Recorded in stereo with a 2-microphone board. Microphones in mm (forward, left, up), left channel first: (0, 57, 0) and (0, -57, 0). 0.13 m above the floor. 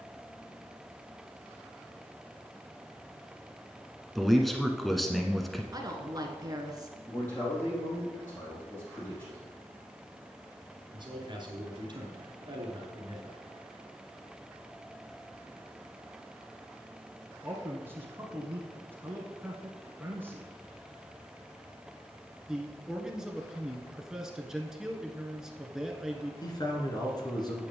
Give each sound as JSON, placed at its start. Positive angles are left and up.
{"t": 4.2, "sound": "a man speaking", "side_deg": 0, "distance_m": 1.1}
{"t": 5.7, "sound": "a woman speaking", "side_deg": -35, "distance_m": 1.3}
{"t": 7.1, "sound": "a man speaking", "side_deg": 20, "distance_m": 3.5}
{"t": 10.9, "sound": "a man speaking", "side_deg": -40, "distance_m": 2.5}
{"t": 17.4, "sound": "a man speaking", "side_deg": -20, "distance_m": 1.3}
{"t": 22.5, "sound": "a man speaking", "side_deg": -5, "distance_m": 1.3}
{"t": 26.4, "sound": "a man speaking", "side_deg": 35, "distance_m": 1.9}